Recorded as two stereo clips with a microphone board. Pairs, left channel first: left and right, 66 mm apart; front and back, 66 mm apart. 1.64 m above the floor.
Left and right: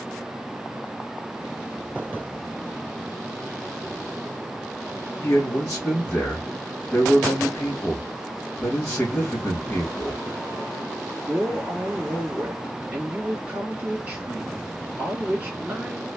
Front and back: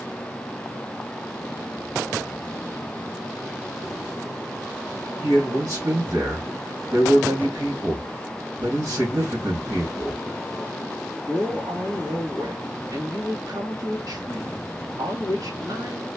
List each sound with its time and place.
5.2 s a man speaking: 160° left, 1.7 m
11.2 s a man speaking: 155° right, 2 m